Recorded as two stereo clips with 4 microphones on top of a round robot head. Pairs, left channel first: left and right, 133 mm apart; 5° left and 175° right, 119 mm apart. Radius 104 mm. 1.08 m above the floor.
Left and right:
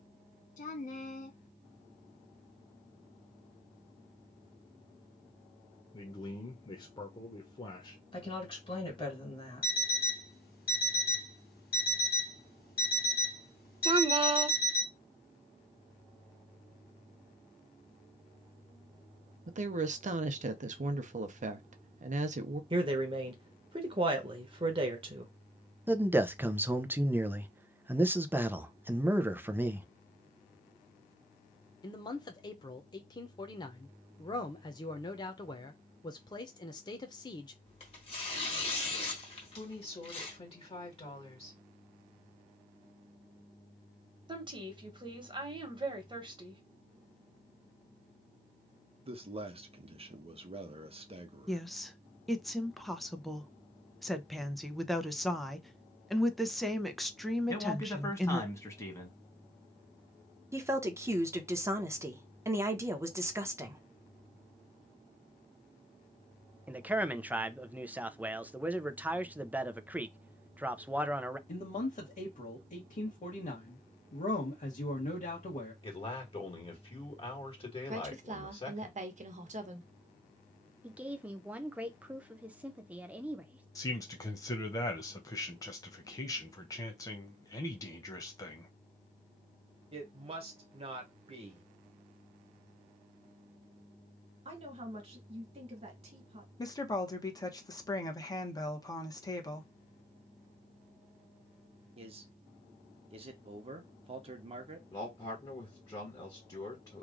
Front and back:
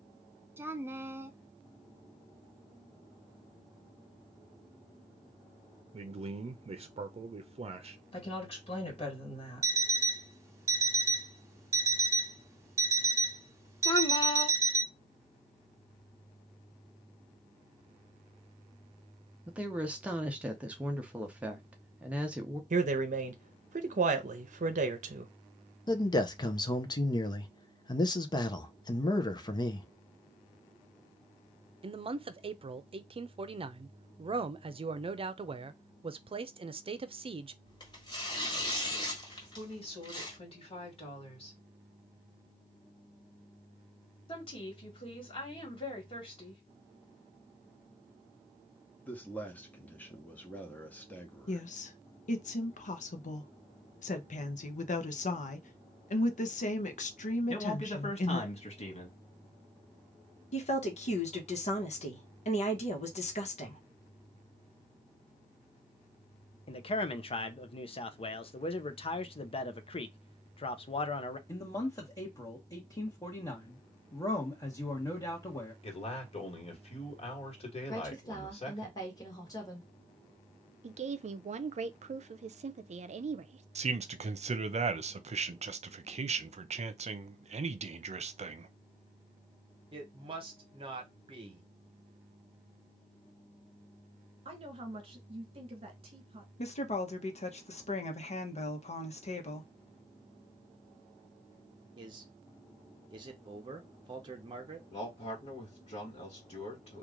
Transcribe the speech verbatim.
じゃあね。They gleam, they sparkle, they flash. I cannot explain it better than that. じゃあね。But they were astonished at this wonderful effect, and as it were... Here they remained, pretty quietly, for a day or two. Sudden death comes home too nearly, and this is battle and murder for me. In the month of April, eighteen forty-nine, Rome, as you are no doubt aware, was placed in a state of siege. Pony sold at twenty-five dollars. Some tea, if you please. I am very thirsty. This last condition was rather a staggerer. Yes, it's impossible, said Pansy without a sigh, and with the same extreme attention. It won't be the first time, Mister Stephen. He felt accused of dishonesty, and the idea was disgusting. In the Karaman tribe of New South Wales, the wizard retires to the bed of a creek, drops water on a... In the month of April, eighteen forty-nine, Rome, as you are no doubt aware... It lacked only a few hours to daylight. Bread with flour and let bake in a hot oven. He gave me one great proof of his sympathy at any rate. Seems to consider that a sufficient justification for chancing any dangerous thing. It must not be. I know how much you think of that teapot. Mister Balderby touched the spring of a handbell upon his table. Is... is it over? Faltered Margaret. Law partner with John L. Stewart till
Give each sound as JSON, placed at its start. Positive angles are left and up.
{"t": 0.6, "sound": "a woman speaking", "azimuth_deg": 115, "distance_m": 0.6}
{"t": 5.9, "sound": "a man speaking", "azimuth_deg": 150, "distance_m": 0.6}
{"t": 8.1, "sound": "a woman speaking", "azimuth_deg": 35, "distance_m": 1.9}
{"t": 9.6, "sound": "an alarm clock", "azimuth_deg": 120, "distance_m": 0.8}
{"t": 13.8, "sound": "a woman speaking", "azimuth_deg": -50, "distance_m": 0.7}
{"t": 19.5, "sound": "a woman speaking", "azimuth_deg": -95, "distance_m": 0.7}
{"t": 22.7, "sound": "a man speaking", "azimuth_deg": -150, "distance_m": 0.7}
{"t": 25.9, "sound": "a man speaking", "azimuth_deg": -20, "distance_m": 0.7}
{"t": 31.8, "sound": "a man speaking", "azimuth_deg": 145, "distance_m": 0.6}
{"t": 37.7, "sound": "tearing paper", "azimuth_deg": 50, "distance_m": 1.4}
{"t": 39.5, "sound": "a woman speaking", "azimuth_deg": 45, "distance_m": 1.8}
{"t": 44.3, "sound": "a woman speaking", "azimuth_deg": -40, "distance_m": 1.6}
{"t": 49.0, "sound": "a man speaking", "azimuth_deg": -70, "distance_m": 1.0}
{"t": 51.5, "sound": "a woman speaking", "azimuth_deg": 0, "distance_m": 0.7}
{"t": 57.5, "sound": "a man speaking", "azimuth_deg": 25, "distance_m": 1.7}
{"t": 60.5, "sound": "a woman speaking", "azimuth_deg": -20, "distance_m": 1.1}
{"t": 66.7, "sound": "a man speaking", "azimuth_deg": -15, "distance_m": 0.6}
{"t": 71.5, "sound": "a man speaking", "azimuth_deg": 60, "distance_m": 1.2}
{"t": 75.8, "sound": "a man speaking", "azimuth_deg": 45, "distance_m": 1.6}
{"t": 77.9, "sound": "a woman speaking", "azimuth_deg": -60, "distance_m": 1.2}
{"t": 80.8, "sound": "a woman speaking", "azimuth_deg": -170, "distance_m": 0.5}
{"t": 83.8, "sound": "a man speaking", "azimuth_deg": 155, "distance_m": 0.7}
{"t": 89.9, "sound": "a woman speaking", "azimuth_deg": -130, "distance_m": 1.2}
{"t": 94.5, "sound": "a woman speaking", "azimuth_deg": -135, "distance_m": 1.4}
{"t": 96.6, "sound": "a woman speaking", "azimuth_deg": 30, "distance_m": 1.1}
{"t": 102.0, "sound": "a man speaking", "azimuth_deg": -130, "distance_m": 0.7}
{"t": 104.9, "sound": "a man speaking", "azimuth_deg": 30, "distance_m": 1.4}